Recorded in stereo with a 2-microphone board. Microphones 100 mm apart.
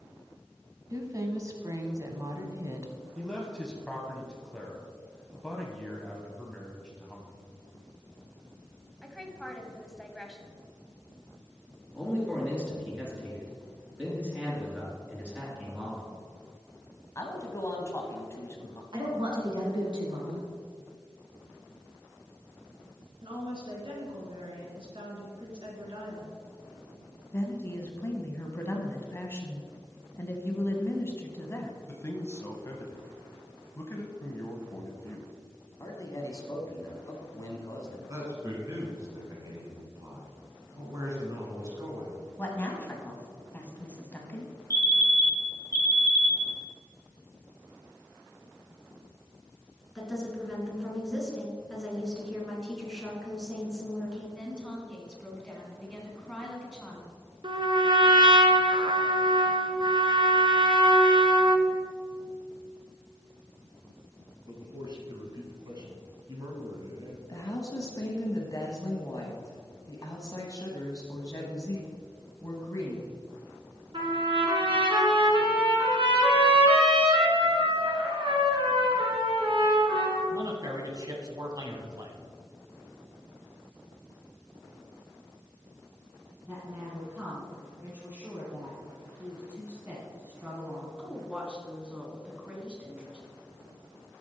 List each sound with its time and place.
0.9 s a woman speaking: 35° right (ahead or behind), 1.2 m
3.1 s a man speaking: 5° left (ahead or behind), 1.1 m
9.0 s a woman speaking: 5° left (ahead or behind), 1.0 m
11.9 s a man speaking: 10° right (ahead or behind), 3.5 m
17.1 s a man speaking: 30° left (ahead or behind), 1.4 m
18.9 s a woman speaking: 55° right (ahead or behind), 2.5 m
23.2 s a woman speaking: 60° right (ahead or behind), 3 m
27.3 s a woman speaking: 25° left (ahead or behind), 1.3 m
31.9 s a man speaking: 25° left (ahead or behind), 1.1 m
35.8 s a man speaking: 35° left (ahead or behind), 1.5 m
38.1 s a man speaking: 35° right (ahead or behind), 2.5 m
42.4 s a woman speaking: 20° left (ahead or behind), 1.6 m
44.7 s a fire alarm: 40° right (ahead or behind), 3 m
50.0 s a woman speaking: 5° left (ahead or behind), 3 m
54.4 s a woman speaking: 10° left (ahead or behind), 2.5 m
57.4 s a trumpet: 55° right (ahead or behind), 0.7 m
64.5 s a man speaking: 45° right (ahead or behind), 1.8 m
67.3 s a woman speaking: 35° left (ahead or behind), 1.3 m
73.9 s a trumpet: 60° right (ahead or behind), 2 m
80.3 s a man speaking: 40° right (ahead or behind), 1.3 m
86.5 s a woman speaking: 20° right (ahead or behind), 2 m
91.0 s a woman speaking: 10° right (ahead or behind), 2 m